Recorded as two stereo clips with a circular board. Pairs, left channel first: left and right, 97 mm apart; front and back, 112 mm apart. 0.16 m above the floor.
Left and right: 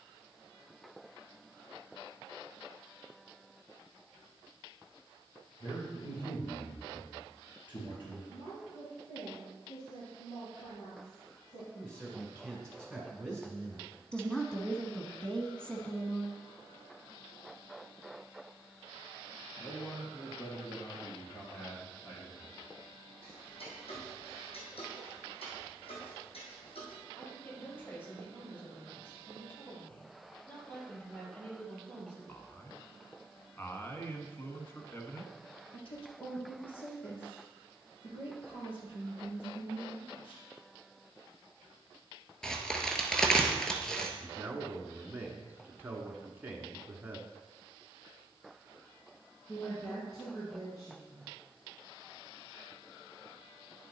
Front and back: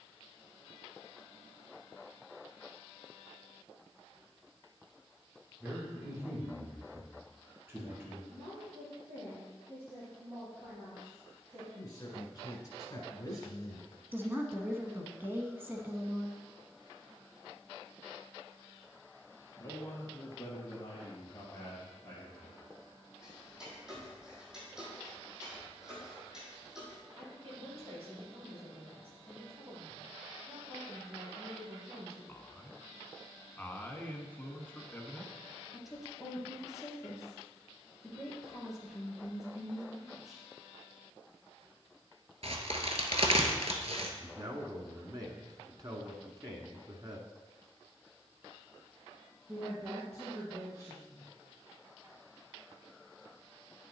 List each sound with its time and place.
5.6 s a man speaking: 115° left, 3.5 m
8.3 s a woman speaking: 110° left, 4 m
11.8 s a man speaking: 10° left, 1.9 m
14.1 s a woman speaking: 150° left, 1.1 m
19.6 s a man speaking: 65° left, 2.5 m
23.2 s ticking: 95° left, 2.5 m
27.2 s a woman speaking: 155° left, 4 m
32.3 s a man speaking: 60° left, 1.1 m
35.7 s a woman speaking: 95° left, 3 m
42.4 s a crack: 175° left, 1.1 m
44.2 s a man speaking: 150° right, 1.3 m
49.5 s a woman speaking: 125° left, 2.5 m